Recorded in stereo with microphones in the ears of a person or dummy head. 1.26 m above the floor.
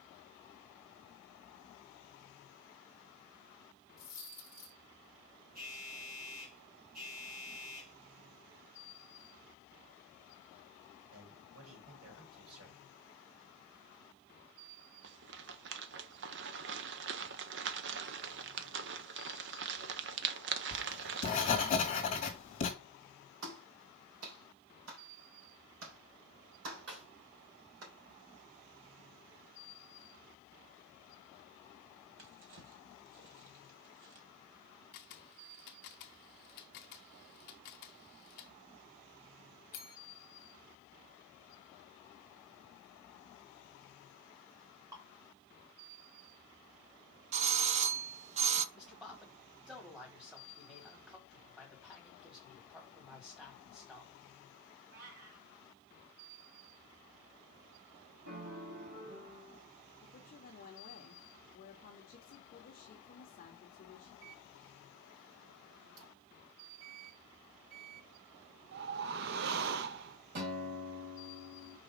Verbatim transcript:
And what do you think they're up to, sir? Don't allow yourself to be made uncomfortable by the pang it gives me to part from my staff and stuff. The butcher then went away, whereupon the gypsy pulled the sheep from the sack into which he...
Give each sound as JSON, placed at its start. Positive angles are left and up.
{"t": 4.0, "sound": "a dropped coin", "side_deg": 20, "distance_m": 1.4}
{"t": 5.5, "sound": "an alarm", "side_deg": -45, "distance_m": 2.5}
{"t": 11.1, "sound": "a man speaking", "side_deg": -85, "distance_m": 3.5}
{"t": 15.0, "sound": "a rattle", "side_deg": -50, "distance_m": 0.5}
{"t": 20.7, "sound": "writing", "side_deg": 40, "distance_m": 1.8}
{"t": 23.4, "sound": "a clap", "side_deg": -80, "distance_m": 3.0}
{"t": 26.9, "sound": "breaking glass", "side_deg": -75, "distance_m": 4.0}
{"t": 32.2, "sound": "a drawer", "side_deg": -45, "distance_m": 1.1}
{"t": 34.9, "sound": "a camera shutter", "side_deg": 65, "distance_m": 0.8}
{"t": 39.7, "sound": "a bell", "side_deg": 55, "distance_m": 1.2}
{"t": 44.9, "sound": "dripping", "side_deg": -15, "distance_m": 2.5}
{"t": 47.3, "sound": "a doorbell", "side_deg": -40, "distance_m": 0.6}
{"t": 48.8, "sound": "a man speaking", "side_deg": 0, "distance_m": 3.0}
{"t": 54.9, "sound": "a cat meowing", "side_deg": -55, "distance_m": 2.5}
{"t": 58.2, "sound": "a piano", "side_deg": -85, "distance_m": 4.0}
{"t": 60.0, "sound": "a woman speaking", "side_deg": 45, "distance_m": 1.5}
{"t": 64.2, "sound": "a microwave", "side_deg": -75, "distance_m": 3.0}
{"t": 68.7, "sound": "a whoosh", "side_deg": -60, "distance_m": 0.6}
{"t": 70.3, "sound": "a guitar", "side_deg": -60, "distance_m": 1.8}